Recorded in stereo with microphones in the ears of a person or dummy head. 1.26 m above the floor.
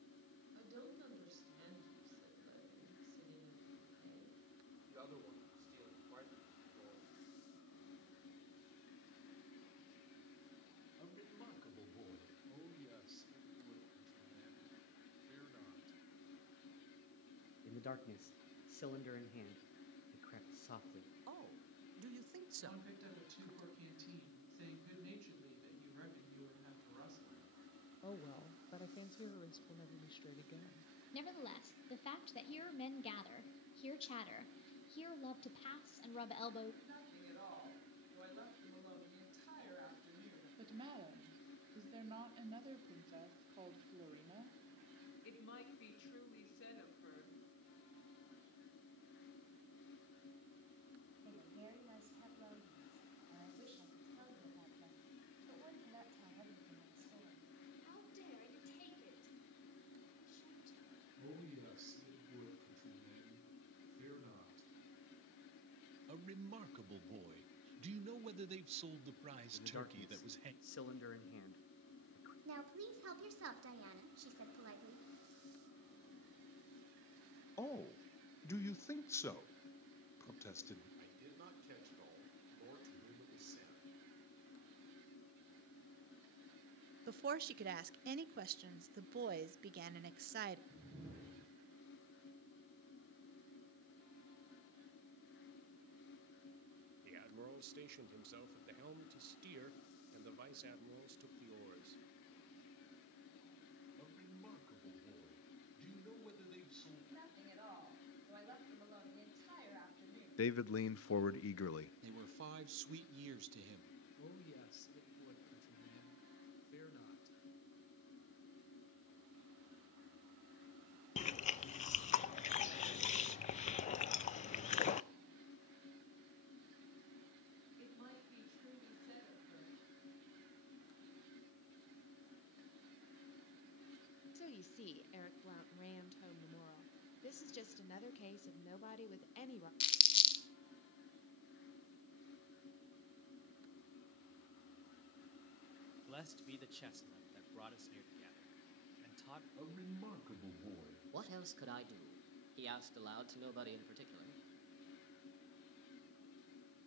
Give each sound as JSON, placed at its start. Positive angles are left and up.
{"t": 0.6, "sound": "a woman speaking", "side_deg": -70, "distance_m": 7.0}
{"t": 4.9, "sound": "a man speaking", "side_deg": -20, "distance_m": 5.0}
{"t": 11.0, "sound": "a man speaking", "side_deg": 30, "distance_m": 4.0}
{"t": 12.5, "sound": "a man speaking", "side_deg": 0, "distance_m": 2.5}
{"t": 17.6, "sound": "a man speaking", "side_deg": 50, "distance_m": 1.0}
{"t": 21.3, "sound": "a man speaking", "side_deg": -75, "distance_m": 0.8}
{"t": 22.6, "sound": "a woman speaking", "side_deg": -85, "distance_m": 7.5}
{"t": 28.0, "sound": "a woman speaking", "side_deg": 25, "distance_m": 0.7}
{"t": 31.1, "sound": "a woman speaking", "side_deg": 35, "distance_m": 1.2}
{"t": 36.8, "sound": "a woman speaking", "side_deg": -70, "distance_m": 7.5}
{"t": 40.6, "sound": "a woman speaking", "side_deg": -25, "distance_m": 2.5}
{"t": 45.2, "sound": "a woman speaking", "side_deg": 65, "distance_m": 4.5}
{"t": 51.2, "sound": "a woman speaking", "side_deg": -30, "distance_m": 7.5}
{"t": 57.8, "sound": "a woman speaking", "side_deg": 50, "distance_m": 5.0}
{"t": 61.2, "sound": "a man speaking", "side_deg": -45, "distance_m": 8.5}
{"t": 66.1, "sound": "a man speaking", "side_deg": -35, "distance_m": 0.8}
{"t": 69.5, "sound": "a man speaking", "side_deg": 75, "distance_m": 1.3}
{"t": 72.5, "sound": "a woman speaking", "side_deg": -85, "distance_m": 2.5}
{"t": 77.6, "sound": "a man speaking", "side_deg": 20, "distance_m": 1.2}
{"t": 81.0, "sound": "a man speaking", "side_deg": -60, "distance_m": 3.5}
{"t": 87.1, "sound": "a woman speaking", "side_deg": -50, "distance_m": 0.6}
{"t": 90.7, "sound": "a whoosh", "side_deg": -20, "distance_m": 9.5}
{"t": 97.0, "sound": "a man speaking", "side_deg": -55, "distance_m": 1.1}
{"t": 104.0, "sound": "a man speaking", "side_deg": 5, "distance_m": 4.0}
{"t": 107.1, "sound": "a woman speaking", "side_deg": -20, "distance_m": 9.5}
{"t": 110.4, "sound": "a man speaking", "side_deg": 70, "distance_m": 0.6}
{"t": 112.0, "sound": "a man speaking", "side_deg": -70, "distance_m": 1.3}
{"t": 114.2, "sound": "a man speaking", "side_deg": 65, "distance_m": 1.6}
{"t": 121.2, "sound": "chewing", "side_deg": 40, "distance_m": 0.5}
{"t": 127.8, "sound": "a woman speaking", "side_deg": -85, "distance_m": 9.0}
{"t": 134.3, "sound": "a woman speaking", "side_deg": 35, "distance_m": 0.7}
{"t": 139.8, "sound": "crumpling", "side_deg": 35, "distance_m": 1.2}
{"t": 146.1, "sound": "a man speaking", "side_deg": 0, "distance_m": 0.9}
{"t": 149.6, "sound": "a man speaking", "side_deg": -15, "distance_m": 2.5}
{"t": 151.1, "sound": "a man speaking", "side_deg": -65, "distance_m": 1.3}